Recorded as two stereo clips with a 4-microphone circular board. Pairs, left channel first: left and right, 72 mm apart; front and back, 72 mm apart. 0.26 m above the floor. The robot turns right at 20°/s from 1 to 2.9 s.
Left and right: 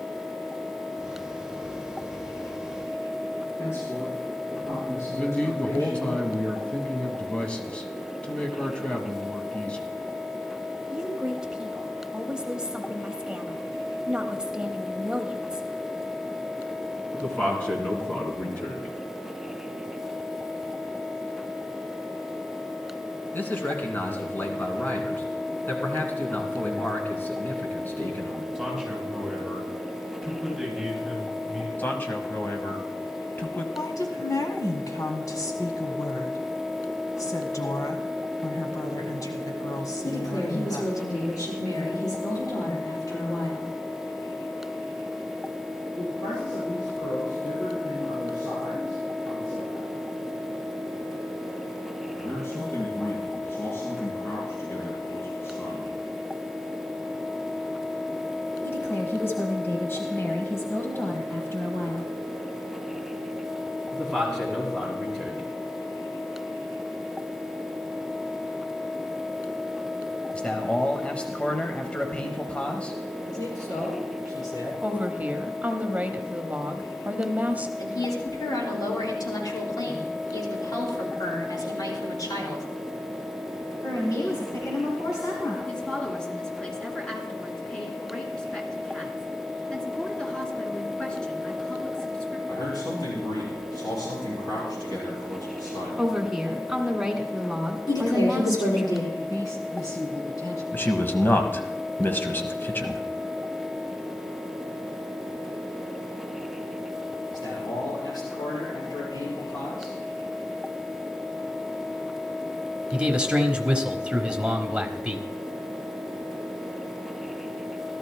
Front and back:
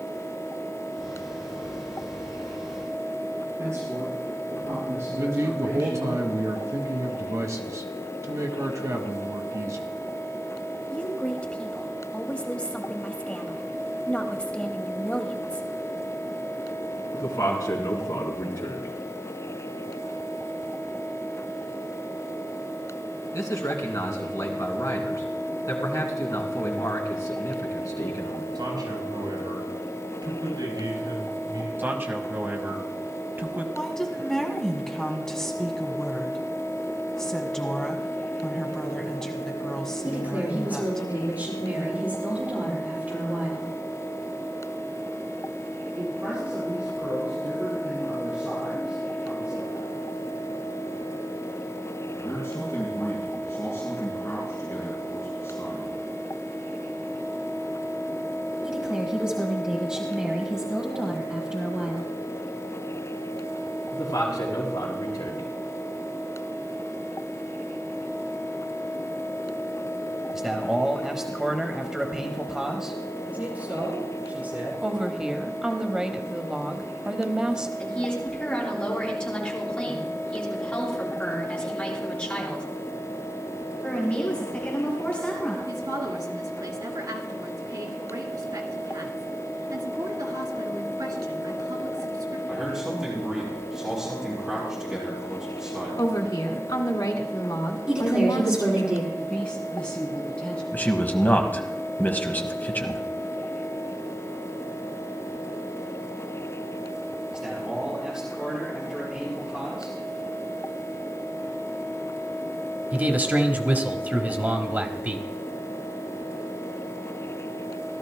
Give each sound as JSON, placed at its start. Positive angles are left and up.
{"t": 3.6, "sound": "a man speaking", "azimuth_deg": 135, "distance_m": 5.5}
{"t": 5.1, "sound": "a man speaking", "azimuth_deg": 160, "distance_m": 1.6}
{"t": 10.9, "sound": "a woman speaking", "azimuth_deg": -35, "distance_m": 1.0}
{"t": 17.1, "sound": "a man speaking", "azimuth_deg": 20, "distance_m": 2.5}
{"t": 23.3, "sound": "a man speaking", "azimuth_deg": 30, "distance_m": 2.5}
{"t": 28.6, "sound": "a man speaking", "azimuth_deg": 175, "distance_m": 7.5}
{"t": 31.8, "sound": "a man speaking", "azimuth_deg": 135, "distance_m": 1.5}
{"t": 33.8, "sound": "a woman speaking", "azimuth_deg": 80, "distance_m": 1.6}
{"t": 40.0, "sound": "a woman speaking", "azimuth_deg": 115, "distance_m": 5.0}
{"t": 46.0, "sound": "a man speaking", "azimuth_deg": 110, "distance_m": 6.0}
{"t": 52.2, "sound": "a man speaking", "azimuth_deg": 40, "distance_m": 4.0}
{"t": 58.6, "sound": "a woman speaking", "azimuth_deg": 105, "distance_m": 1.6}
{"t": 63.9, "sound": "a man speaking", "azimuth_deg": 5, "distance_m": 2.5}
{"t": 70.3, "sound": "a man speaking", "azimuth_deg": 110, "distance_m": 0.9}
{"t": 73.2, "sound": "a man speaking", "azimuth_deg": 110, "distance_m": 6.5}
{"t": 74.8, "sound": "a woman speaking", "azimuth_deg": -120, "distance_m": 1.0}
{"t": 77.8, "sound": "a woman speaking", "azimuth_deg": 75, "distance_m": 4.5}
{"t": 83.8, "sound": "a woman speaking", "azimuth_deg": 65, "distance_m": 2.5}
{"t": 85.7, "sound": "a woman speaking", "azimuth_deg": 165, "distance_m": 3.0}
{"t": 92.5, "sound": "a man speaking", "azimuth_deg": 95, "distance_m": 5.5}
{"t": 96.0, "sound": "a woman speaking", "azimuth_deg": -5, "distance_m": 2.0}
{"t": 97.9, "sound": "a woman speaking", "azimuth_deg": 100, "distance_m": 6.0}
{"t": 99.2, "sound": "a woman speaking", "azimuth_deg": 70, "distance_m": 3.0}
{"t": 100.7, "sound": "a man speaking", "azimuth_deg": 50, "distance_m": 1.3}
{"t": 107.3, "sound": "a man speaking", "azimuth_deg": 100, "distance_m": 5.0}
{"t": 112.9, "sound": "a man speaking", "azimuth_deg": -150, "distance_m": 1.2}